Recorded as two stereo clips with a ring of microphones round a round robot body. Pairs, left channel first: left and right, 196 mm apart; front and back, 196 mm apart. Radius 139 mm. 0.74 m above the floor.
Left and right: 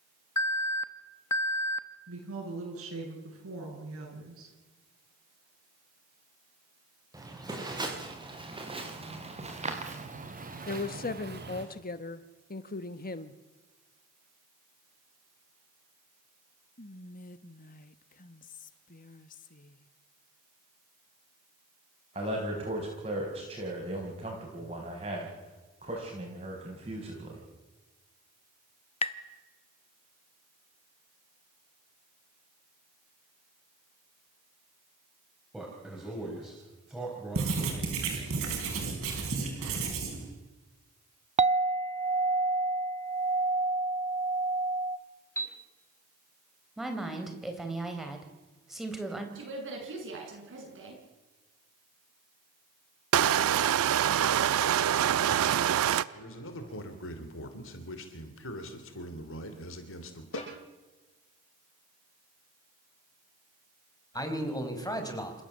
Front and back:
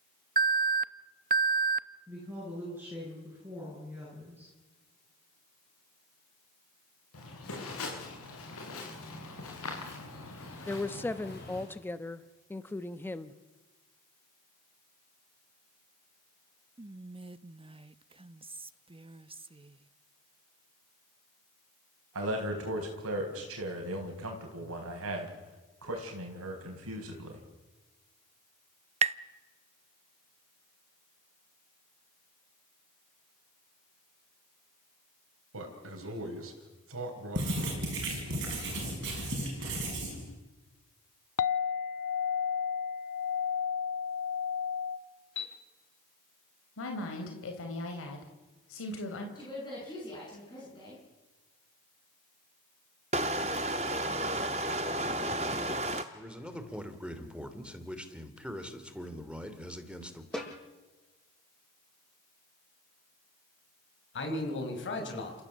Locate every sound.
0.4 s an alarm: 160° left, 0.6 m
2.1 s a woman speaking: 95° right, 8 m
7.1 s footsteps: 20° right, 7.5 m; by 11.7 s 60° right, 4 m
10.7 s a woman speaking: 75° left, 1.1 m
16.8 s whispering: 125° left, 0.8 m
22.1 s a man speaking: 160° right, 4.5 m
29.0 s tapping: 140° left, 0.8 m
35.5 s a man speaking: straight behind, 4.5 m
37.4 s writing: 130° right, 5 m
41.4 s a clink: 35° right, 1.1 m
45.4 s a piano: 15° left, 4.5 m
46.8 s a woman speaking: straight ahead, 3.5 m
49.4 s a woman speaking: 75° right, 8 m
53.1 s crushing: 110° right, 0.5 m
56.1 s a man speaking: 95° left, 3 m
60.3 s a snare drum: 85° left, 6.5 m
64.2 s a man speaking: 20° left, 5.5 m